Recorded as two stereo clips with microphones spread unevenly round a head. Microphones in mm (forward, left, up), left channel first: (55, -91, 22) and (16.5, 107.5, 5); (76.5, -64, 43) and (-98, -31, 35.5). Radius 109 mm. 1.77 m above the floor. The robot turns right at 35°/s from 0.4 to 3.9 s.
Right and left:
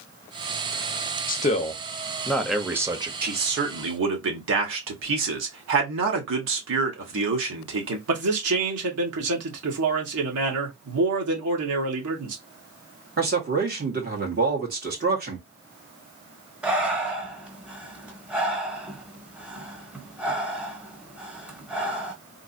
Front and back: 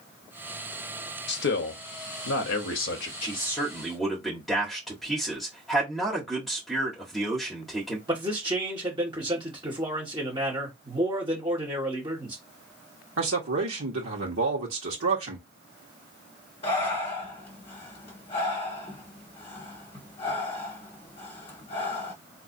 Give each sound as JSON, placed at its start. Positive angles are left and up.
{"t": 1.3, "sound": "a man speaking", "azimuth_deg": -30, "distance_m": 1.1}
{"t": 3.2, "sound": "a man speaking", "azimuth_deg": 55, "distance_m": 1.5}
{"t": 8.1, "sound": "a man speaking", "azimuth_deg": 100, "distance_m": 1.7}
{"t": 13.2, "sound": "a man speaking", "azimuth_deg": 155, "distance_m": 1.4}
{"t": 16.6, "sound": "breathing", "azimuth_deg": 15, "distance_m": 1.1}